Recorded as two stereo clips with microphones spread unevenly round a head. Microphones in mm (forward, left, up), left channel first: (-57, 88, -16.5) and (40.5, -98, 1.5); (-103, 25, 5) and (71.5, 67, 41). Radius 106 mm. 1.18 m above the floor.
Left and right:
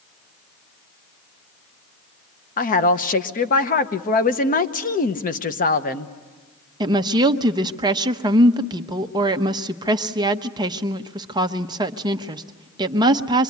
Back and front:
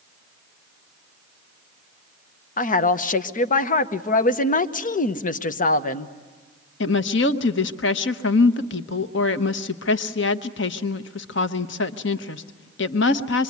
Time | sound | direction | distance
2.6 | a woman speaking | 165° left | 0.9 m
6.8 | a woman speaking | 135° right | 0.8 m